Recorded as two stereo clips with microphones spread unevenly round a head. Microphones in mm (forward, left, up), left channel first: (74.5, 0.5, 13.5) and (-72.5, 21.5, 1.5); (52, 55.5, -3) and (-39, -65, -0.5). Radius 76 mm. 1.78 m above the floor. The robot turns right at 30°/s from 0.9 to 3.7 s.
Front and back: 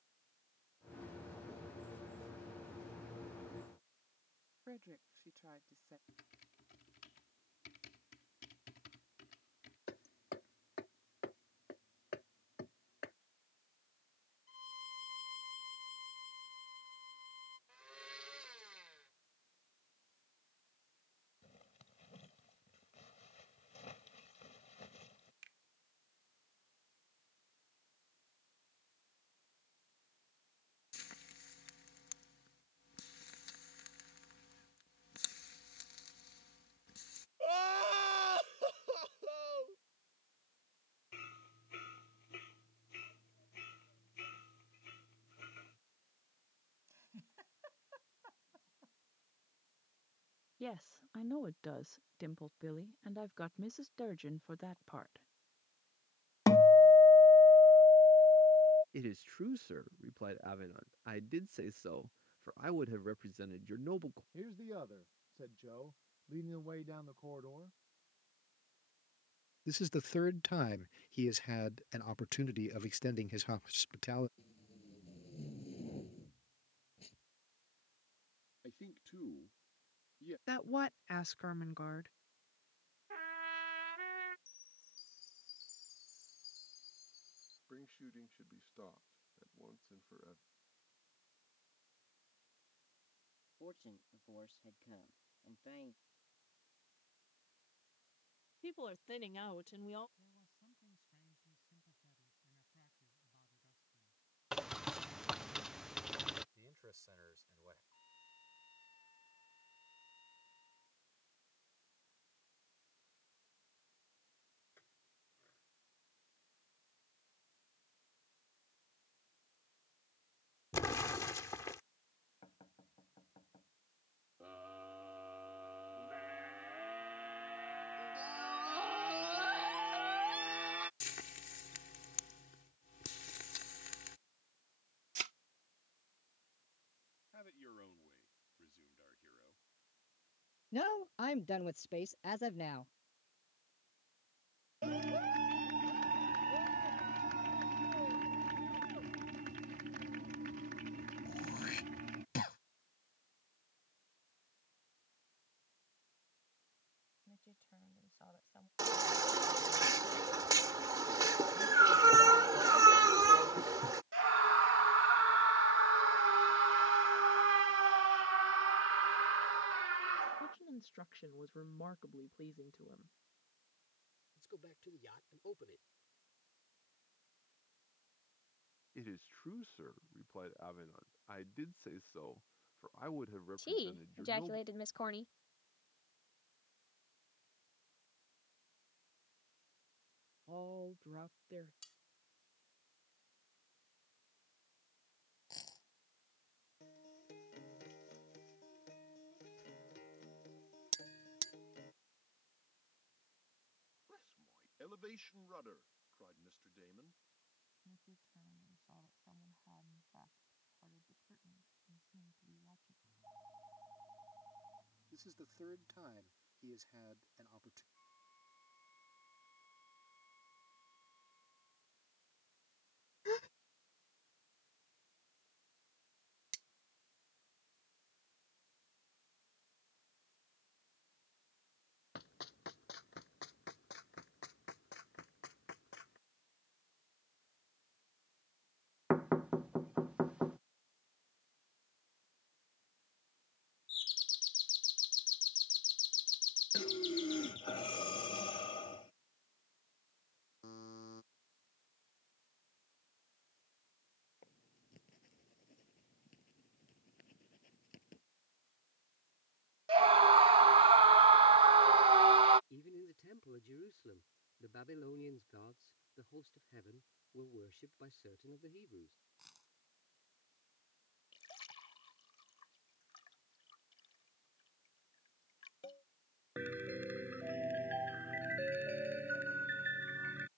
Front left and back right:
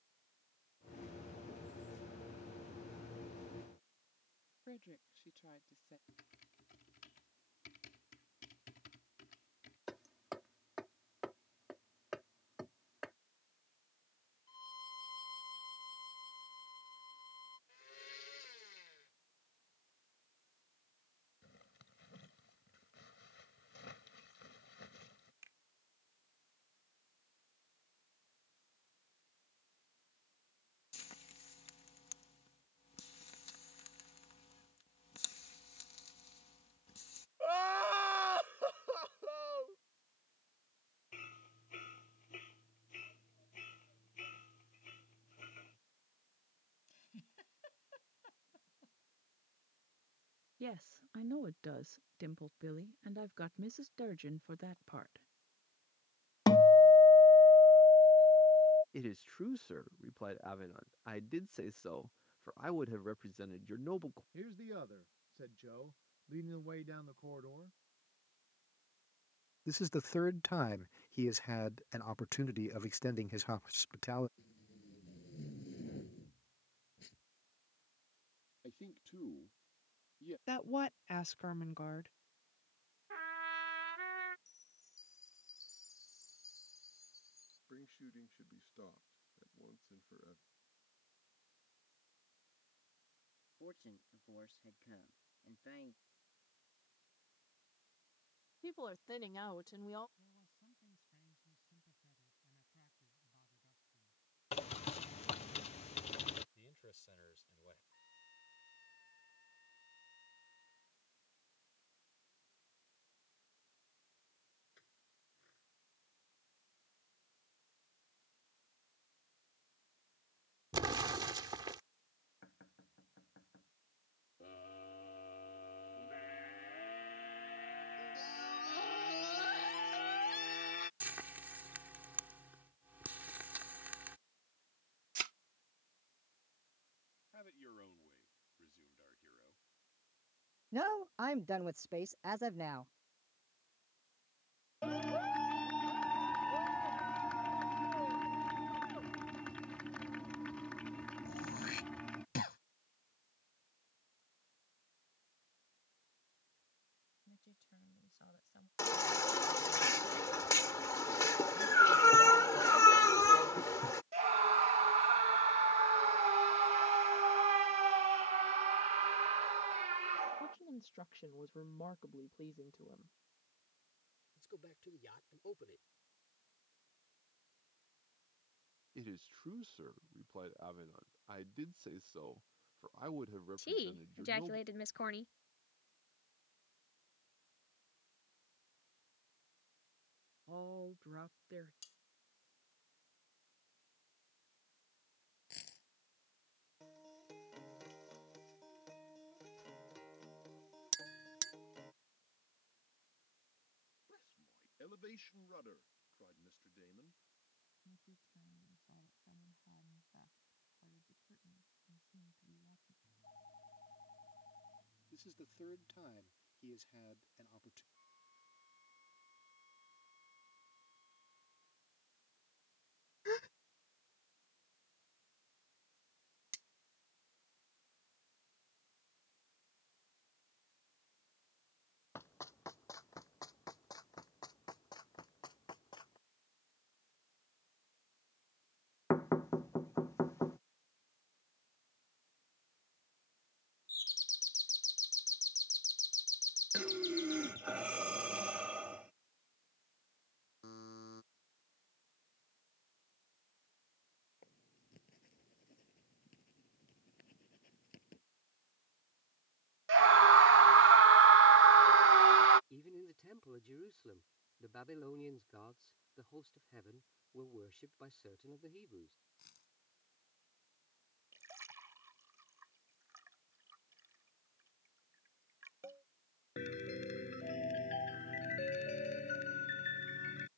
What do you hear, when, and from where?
4.7 s a woman speaking: 100° left
6.1 s typing on a keyboard: 20° left
9.9 s hammering: 40° right
14.5 s a violin: 10° right
17.7 s a blender: 85° left
21.4 s a zipper: 35° left
25.4 s a finger snap: 160° left
30.9 s frying: straight ahead
37.4 s crying: 165° left
41.1 s hammering: 15° left
46.9 s a giggle: 100° left
50.6 s a woman speaking: 100° right
56.5 s a guitar: 20° left
58.9 s a man speaking: 140° left
64.3 s a man speaking: 125° right
69.7 s a man speaking: 20° right
74.4 s tape being pulled: 40° left
78.6 s a man speaking: 5° left
80.5 s a woman speaking: 5° left
83.1 s a trumpet: 145° right
84.5 s a chime: 15° right
87.7 s a man speaking: 75° left
93.6 s a man speaking: 40° left
98.6 s a woman speaking: 5° right
100.2 s a man speaking: 20° left
104.5 s a bird: 80° left
106.5 s a man speaking: 100° left
107.9 s a trumpet: 40° left
114.8 s a clink: 65° left
120.7 s an explosion: 70° right
122.4 s knocking: 45° left
124.4 s a scream: 90° left
131.0 s frying: 50° right
135.2 s a thud: 150° right
137.3 s a man speaking: 20° left
140.7 s a woman speaking: 55° right
144.8 s a clap: 135° left
151.2 s throat clearing: 20° left
157.3 s a woman speaking: 70° left
158.8 s a baby crying: 110° left
164.1 s a scream: straight behind
170.4 s a woman speaking: straight ahead
174.4 s a man speaking: 20° left
178.9 s a man speaking: 80° right
183.6 s a woman speaking: 50° left
190.5 s a woman speaking: 140° right
191.8 s cutlery clinking: 70° left
195.5 s a dropped coin: 55° left
196.8 s a guitar: 40° right
200.9 s a bell: 135° right
204.1 s a man speaking: 85° left
207.8 s a woman speaking: 85° left
213.0 s a phone ringing: 95° left
215.1 s a man speaking: 105° left
217.9 s a flute: 70° left
223.2 s a gasp: 30° left
226.5 s cutlery clinking: 160° left
232.2 s running footsteps: 20° right; by 236.2 s 10° right
239.1 s knocking: 90° left
243.9 s a doorbell: 20° right
246.7 s breathing: 50° right
250.6 s a buzzer: 30° left
254.4 s writing: 20° left
259.9 s a scream: 130° right
262.7 s a man speaking: 35° right
269.4 s a dropped coin: 80° left
271.3 s a splash: 60° right
276.6 s a piano: 95° left